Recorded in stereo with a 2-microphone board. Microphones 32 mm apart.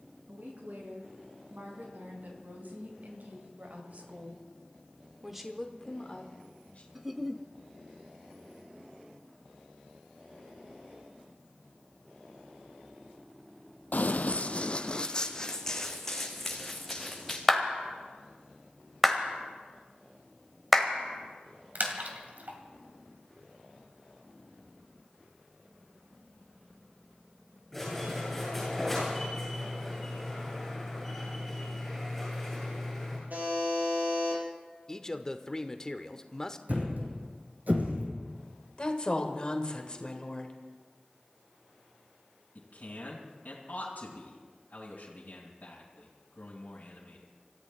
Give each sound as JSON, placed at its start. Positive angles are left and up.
{"t": 0.3, "sound": "a woman speaking", "side_deg": -75, "distance_m": 5.5}
{"t": 7.0, "sound": "a giggle", "side_deg": -5, "distance_m": 0.7}
{"t": 13.9, "sound": "running footsteps", "side_deg": 60, "distance_m": 0.9}
{"t": 17.5, "sound": "a clap", "side_deg": 0, "distance_m": 1.8}
{"t": 21.8, "sound": "a splash", "side_deg": -65, "distance_m": 2.5}
{"t": 27.7, "sound": "a squeak", "side_deg": 5, "distance_m": 8.5}
{"t": 33.3, "sound": "a buzzer", "side_deg": -65, "distance_m": 5.5}
{"t": 34.9, "sound": "a man speaking", "side_deg": 20, "distance_m": 0.9}
{"t": 36.7, "sound": "a thud", "side_deg": -60, "distance_m": 4.5}
{"t": 38.8, "sound": "a woman speaking", "side_deg": 30, "distance_m": 1.9}
{"t": 42.5, "sound": "a man speaking", "side_deg": 50, "distance_m": 3.0}